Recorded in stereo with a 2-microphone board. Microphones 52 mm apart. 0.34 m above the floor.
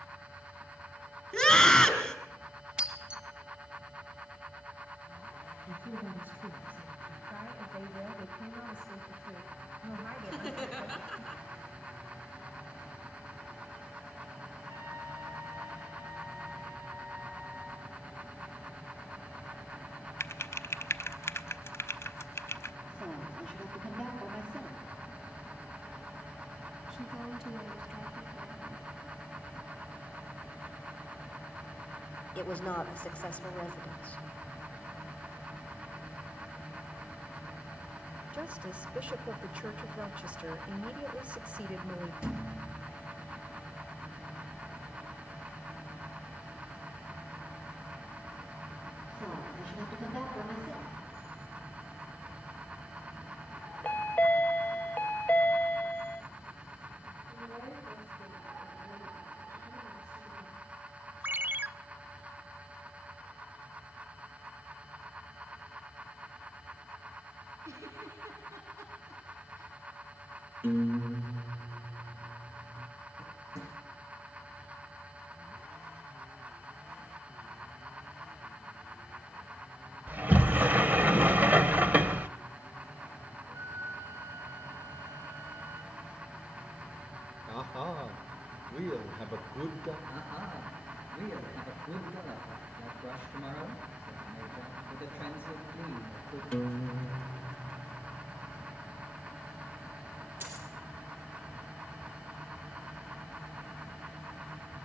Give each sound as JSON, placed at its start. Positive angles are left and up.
{"t": 1.3, "sound": "a scream", "side_deg": 10, "distance_m": 3.5}
{"t": 2.8, "sound": "breaking glass", "side_deg": -20, "distance_m": 1.8}
{"t": 5.7, "sound": "a woman speaking", "side_deg": -35, "distance_m": 6.5}
{"t": 7.3, "sound": "a woman speaking", "side_deg": -25, "distance_m": 2.5}
{"t": 10.2, "sound": "laughter", "side_deg": -5, "distance_m": 3.5}
{"t": 14.7, "sound": "a trumpet", "side_deg": -80, "distance_m": 6.0}
{"t": 20.2, "sound": "typing on a keyboard", "side_deg": 55, "distance_m": 0.7}
{"t": 22.9, "sound": "a woman speaking", "side_deg": -20, "distance_m": 7.5}
{"t": 26.9, "sound": "a woman speaking", "side_deg": -15, "distance_m": 3.0}
{"t": 32.4, "sound": "a woman speaking", "side_deg": 25, "distance_m": 1.3}
{"t": 38.3, "sound": "a woman speaking", "side_deg": -25, "distance_m": 1.0}
{"t": 42.2, "sound": "a thud", "side_deg": -20, "distance_m": 3.0}
{"t": 49.1, "sound": "a woman speaking", "side_deg": -15, "distance_m": 9.0}
{"t": 53.8, "sound": "a chime", "side_deg": 30, "distance_m": 0.7}
{"t": 57.3, "sound": "a woman speaking", "side_deg": -80, "distance_m": 9.0}
{"t": 61.2, "sound": "a ringtone", "side_deg": -40, "distance_m": 0.5}
{"t": 67.7, "sound": "a giggle", "side_deg": -70, "distance_m": 3.5}
{"t": 70.6, "sound": "a guitar", "side_deg": -40, "distance_m": 7.5}
{"t": 73.2, "sound": "a drawer", "side_deg": -80, "distance_m": 10.0}
{"t": 80.1, "sound": "a sliding door", "side_deg": -35, "distance_m": 0.9}
{"t": 83.5, "sound": "a flute", "side_deg": -70, "distance_m": 2.5}
{"t": 87.5, "sound": "a man speaking", "side_deg": -5, "distance_m": 1.3}
{"t": 90.1, "sound": "a man speaking", "side_deg": -25, "distance_m": 6.0}
{"t": 96.5, "sound": "a guitar", "side_deg": 15, "distance_m": 1.3}
{"t": 100.4, "sound": "a dropped coin", "side_deg": -40, "distance_m": 6.0}